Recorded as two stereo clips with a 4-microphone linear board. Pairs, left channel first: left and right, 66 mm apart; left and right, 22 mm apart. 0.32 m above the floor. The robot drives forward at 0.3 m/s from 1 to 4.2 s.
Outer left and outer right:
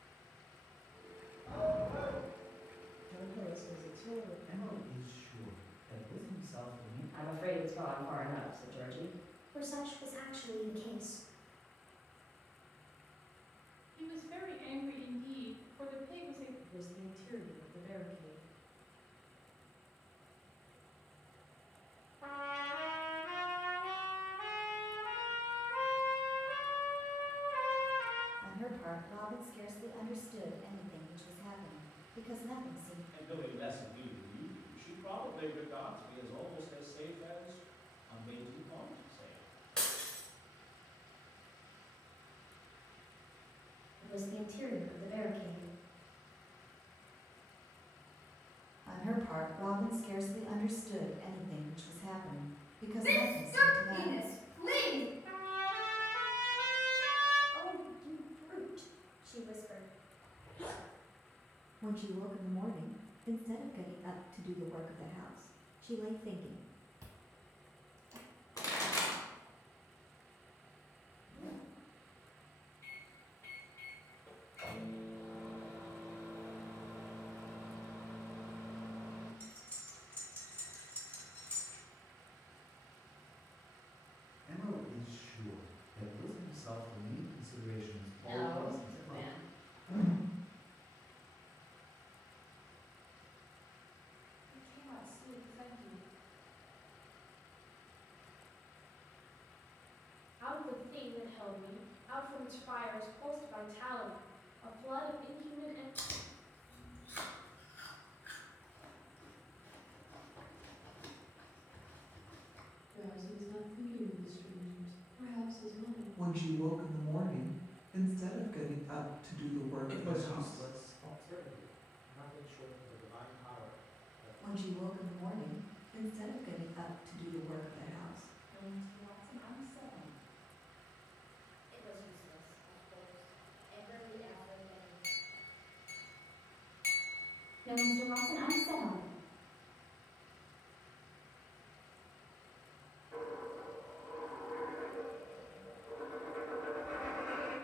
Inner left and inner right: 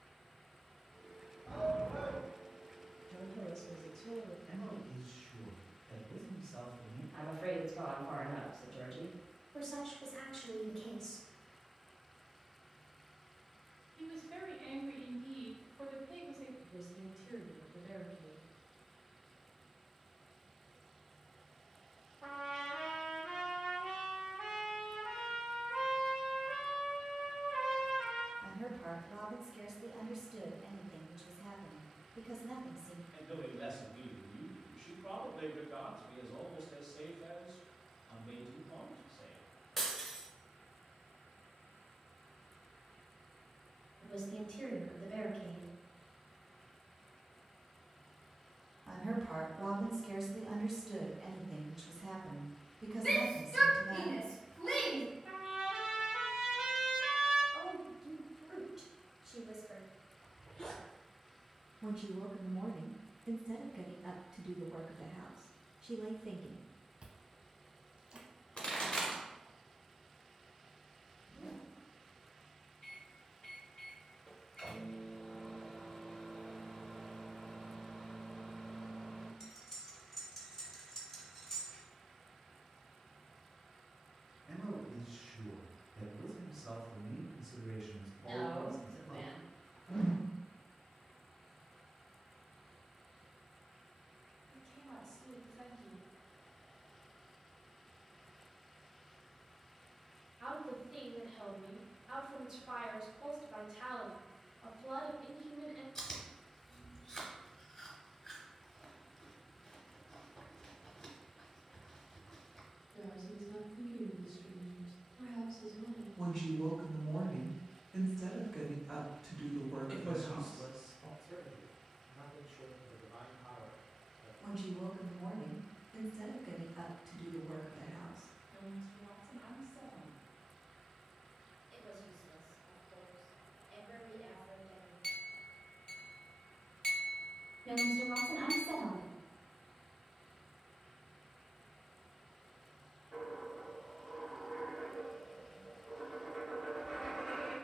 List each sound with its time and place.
1.5 s a shout: 10° left (ahead or behind), 2.0 m
3.1 s a woman speaking: 25° left (ahead or behind), 1.4 m; by 4.3 s 30° left (ahead or behind), 1.2 m
4.5 s a man speaking: 30° left (ahead or behind), 1.3 m
7.1 s a woman speaking: 15° left (ahead or behind), 1.4 m
9.5 s a woman speaking: 20° left (ahead or behind), 0.9 m
14.0 s a woman speaking: 20° left (ahead or behind), 0.9 m
16.6 s a woman speaking: centre (ahead or behind), 1.0 m
22.2 s a trumpet: 10° left (ahead or behind), 1.7 m
28.4 s a woman speaking: 15° right (ahead or behind), 0.9 m
33.1 s a man speaking: 20° left (ahead or behind), 1.4 m
39.8 s breaking glass: 15° left (ahead or behind), 0.6 m
44.0 s a woman speaking: 40° left (ahead or behind), 1.6 m
48.9 s a woman speaking: 5° right (ahead or behind), 0.8 m
53.0 s a shout: 40° left (ahead or behind), 1.1 m
55.2 s a trumpet: 25° right (ahead or behind), 0.8 m
57.5 s a woman speaking: 10° right (ahead or behind), 0.9 m
60.2 s a zipper: 25° left (ahead or behind), 0.7 m
61.8 s a woman speaking: 25° right (ahead or behind), 1.3 m
67.0 s chewing: 50° right (ahead or behind), 0.6 m
68.6 s a pop: 70° left (ahead or behind), 0.9 m
71.3 s a whoosh: 30° right (ahead or behind), 1.3 m
72.8 s a microwave: 50° left (ahead or behind), 1.4 m
79.4 s cutlery clinking: 20° left (ahead or behind), 0.7 m
84.5 s a man speaking: centre (ahead or behind), 1.1 m
88.2 s a man speaking: 30° left (ahead or behind), 1.1 m
89.9 s a whoosh: 45° left (ahead or behind), 0.6 m
94.5 s a woman speaking: 25° left (ahead or behind), 0.9 m
100.4 s a woman speaking: 30° right (ahead or behind), 1.8 m
106.0 s chewing: 30° left (ahead or behind), 0.7 m
112.9 s a woman speaking: 20° left (ahead or behind), 1.8 m
116.2 s a woman speaking: 15° left (ahead or behind), 1.2 m
119.9 s a woman speaking: 20° right (ahead or behind), 1.3 m
121.2 s a man speaking: 5° left (ahead or behind), 0.9 m
124.4 s a woman speaking: 5° right (ahead or behind), 1.0 m
128.5 s a woman speaking: 40° left (ahead or behind), 1.7 m
131.7 s a woman speaking: 30° left (ahead or behind), 1.2 m
135.0 s a clink: 40° left (ahead or behind), 0.8 m
137.7 s a woman speaking: 20° left (ahead or behind), 1.1 m
143.1 s a dropped coin: 10° right (ahead or behind), 1.6 m